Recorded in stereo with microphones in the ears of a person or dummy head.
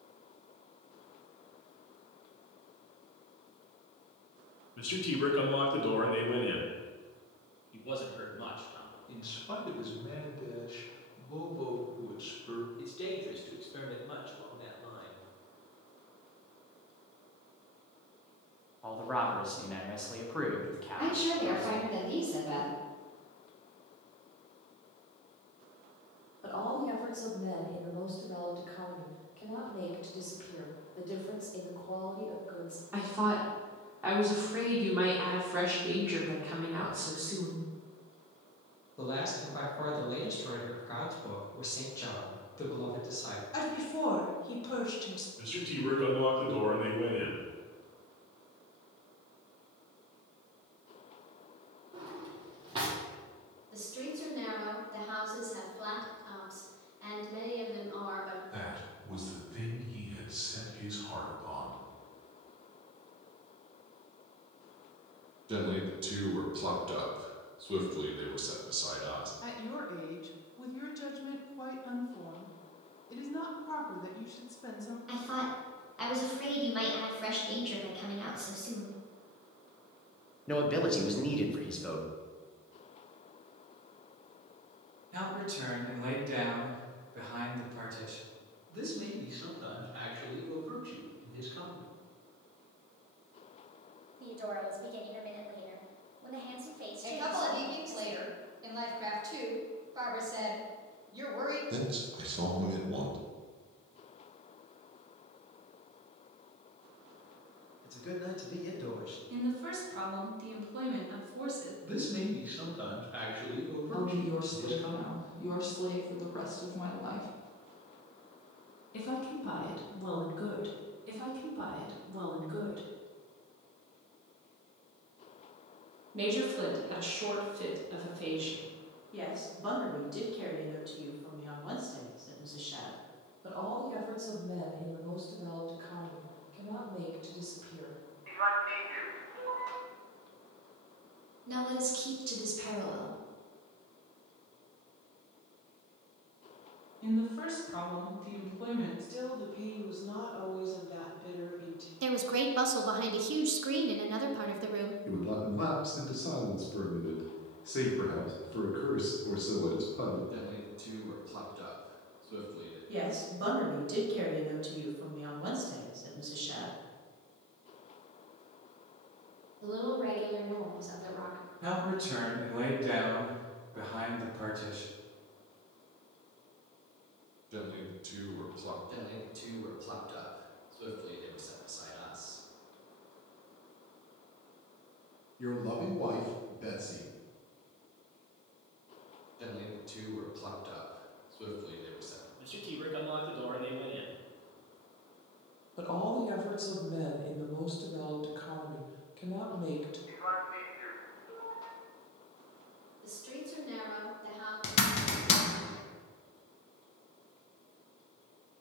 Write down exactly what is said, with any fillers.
Mister Tebrick unlocked the door and they went in. He wasn't hurt much, Tom. In spite of his mad dash, Bobo whispered, "It's dangerous to experiment much along that line." All the robbers unanimously approved of Cal. I'm sure they are finer than these, said Beth. But all the efforts of men in the most developed economy cannot make to disappear the difference in the quality of goods. I thought, I was afraid you might add fresh danger by coming out so soon. The last and by far the latest writer of God's book was Saint John, the beloved disciple. As before, he purged himself. Mister Tebrick unlocked the door and they went in. The streets are narrow, the houses have flat tops, and many of them are but... That was the thing he had set his heart upon. Gently the two were plucked up. Swiftly they were set beside us. At your age, with your judgment quite unformed, it is not proper that you should spend some... I thought, I was afraid you might add fresh danger by coming out so soon. No ability was needed for his vote. Albert turned and laid down behind the partition. This may be sometimes actually a virtue in his company. Theodora was beginning a minute later, when the handsome face changed. A couple of evenings later, in Lifecraft two, Barbara said, "You're worried?" Thence I saw him at once. It's a good night to be indoors. In the first problem, the employment of forces. This may be sometimes actually a virtue. I'll be your slave now, your slave for the rest of my life. If I can buy it, well and good. If I can buy it, well and good. Major Flint had a short fit of aphasia. Yes, Bunbury did carry a note to you from me on Wednesday, said Missus Shadd. But all the efforts of men in the most developed economy cannot make to disappear. If I need you. Now let us keep to this parallel. In the first problem, the employment. Still, the pain was not always of that bitter intent. There was great bustle behind a huge screen in another part of the room. It would not lapse into silence for a minute, save perhaps for a curse or so at his pun. Gently the two were plucked up. Swiftly. Yes, Bunbury did carry a note to you from me on Wednesday, said Missus Shadd. The little regular norms of the rocker. Albert turned and laid down behind the partition. Gently the two were plucked. Gently the two were plucked up. Swiftly they were set beside us. Your loving wife, Betsy. Gently the two were plucked up. Swiftly they were set. Mister Tebrick unlocked the door and they went in. But all the efforts of men in the most developed economy cannot make to... The streets are narrow, the house...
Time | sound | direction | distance
4.8 | a man speaking | 65° left (ahead or behind) | 0.7 m
7.7 | a man speaking | 60° left (ahead or behind) | 1.3 m
9.1 | a man speaking | 30° left (ahead or behind) | 1.1 m
12.8 | a man speaking | 25° left (ahead or behind) | 0.9 m
18.8 | a man speaking | centre (ahead or behind) | 0.5 m
21.0 | a woman speaking | 5° right (ahead or behind) | 0.9 m
26.4 | a woman speaking | 35° left (ahead or behind) | 0.9 m
32.9 | a woman speaking | 20° right (ahead or behind) | 0.6 m
39.0 | a man speaking | 25° left (ahead or behind) | 1.1 m
43.5 | a woman speaking | 30° left (ahead or behind) | 0.7 m
45.4 | a man speaking | 5° left (ahead or behind) | 1.7 m
51.9 | a drawer | 20° right (ahead or behind) | 0.9 m
53.7 | a woman speaking | 10° right (ahead or behind) | 1.7 m
58.5 | a man speaking | centre (ahead or behind) | 1.7 m
65.5 | a man speaking | 20° right (ahead or behind) | 0.9 m
69.4 | a woman speaking | 20° left (ahead or behind) | 0.5 m
75.1 | a woman speaking | 5° left (ahead or behind) | 1.1 m
80.5 | a man speaking | 15° left (ahead or behind) | 0.6 m
85.1 | a man speaking | 45° right (ahead or behind) | 1.7 m
88.7 | a man speaking | 80° right | 1.9 m
94.2 | a woman speaking | 45° right (ahead or behind) | 0.7 m
97.0 | a woman speaking | 15° right (ahead or behind) | 0.8 m
101.7 | a man speaking | 25° right (ahead or behind) | 0.8 m
107.8 | a man speaking | 70° left (ahead or behind) | 1.1 m
109.3 | a woman speaking | 55° right (ahead or behind) | 1.5 m
111.8 | a man speaking | 5° right (ahead or behind) | 1.3 m
113.9 | a woman speaking | 25° left (ahead or behind) | 0.7 m
118.9 | a woman speaking | 45° left (ahead or behind) | 0.7 m
121.1 | a woman speaking | 55° right (ahead or behind) | 1.8 m
126.1 | a woman speaking | 30° right (ahead or behind) | 1.3 m
129.1 | a woman speaking | 5° left (ahead or behind) | 1.9 m
133.4 | a woman speaking | 30° right (ahead or behind) | 0.7 m
138.3 | a man speaking | 65° right (ahead or behind) | 1.1 m
141.5 | a woman speaking | 45° right (ahead or behind) | 1.4 m
147.0 | a woman speaking | 30° left (ahead or behind) | 1.1 m
149.0 | a woman speaking | 25° left (ahead or behind) | 1.2 m
152.0 | a woman speaking | 80° right | 0.5 m
155.1 | a man speaking | 50° left (ahead or behind) | 0.8 m
160.3 | a man speaking | 75° right (ahead or behind) | 1.7 m
162.9 | a woman speaking | 50° right (ahead or behind) | 1.3 m
169.6 | a woman speaking | 85° right | 1.6 m
171.6 | a man speaking | 25° right (ahead or behind) | 1.4 m
177.5 | a man speaking | 35° right (ahead or behind) | 0.8 m
178.9 | a man speaking | 70° right (ahead or behind) | 1.8 m
185.4 | a man speaking | 35° left (ahead or behind) | 0.8 m
189.4 | a man speaking | 5° left (ahead or behind) | 1.6 m
192.4 | a man speaking | 45° right (ahead or behind) | 0.6 m
195.8 | a woman speaking | 30° left (ahead or behind) | 0.7 m
200.1 | a man speaking | 30° left (ahead or behind) | 0.6 m
203.0 | a woman speaking | 65° right (ahead or behind) | 1.4 m
204.6 | a zipper | 40° left (ahead or behind) | 0.6 m